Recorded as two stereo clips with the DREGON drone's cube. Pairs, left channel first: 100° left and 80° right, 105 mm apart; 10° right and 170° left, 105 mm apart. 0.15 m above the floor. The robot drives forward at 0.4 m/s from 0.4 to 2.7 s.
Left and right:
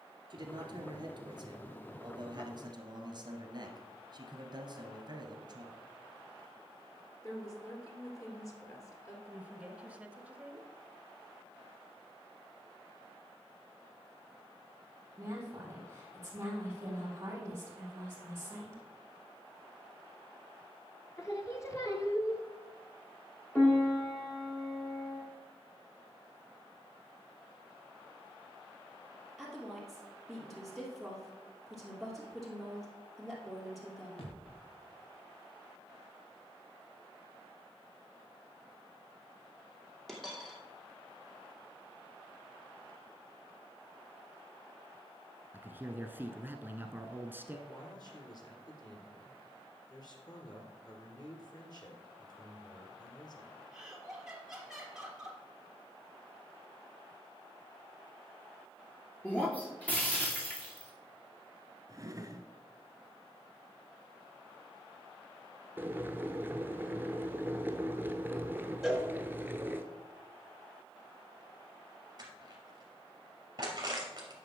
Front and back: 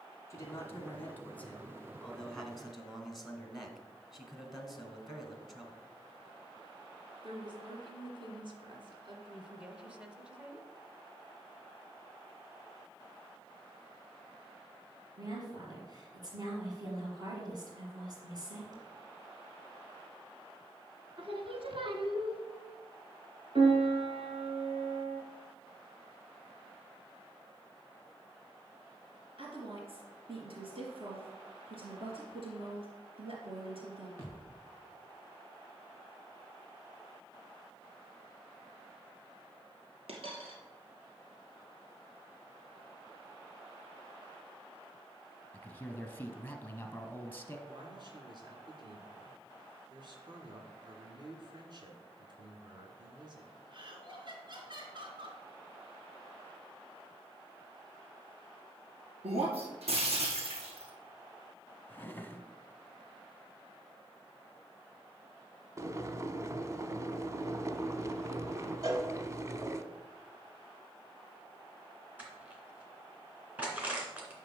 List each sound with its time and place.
0.3 s a man speaking: 65° right, 1.8 m; by 5.8 s 105° right, 1.7 m
7.2 s a woman speaking: 150° left, 2.5 m
9.2 s a woman speaking: 130° right, 1.0 m
15.2 s a woman speaking: 145° right, 4 m
21.2 s singing: 155° left, 0.9 m
23.6 s a piano: 170° left, 2 m
29.4 s a woman speaking: 170° right, 3 m
34.2 s a thud: 110° left, 4.5 m
40.1 s a dropped coin: 170° right, 2.5 m
45.5 s a man speaking: 50° right, 1.1 m
47.7 s a man speaking: 140° left, 2 m
53.7 s laughter: 165° right, 3 m
59.2 s breaking glass: 175° left, 2 m
61.9 s a drawer: 70° right, 0.8 m
65.8 s boiling: 140° right, 0.7 m
68.8 s a cowbell: 165° right, 1.3 m
72.2 s crushing: 120° right, 2.5 m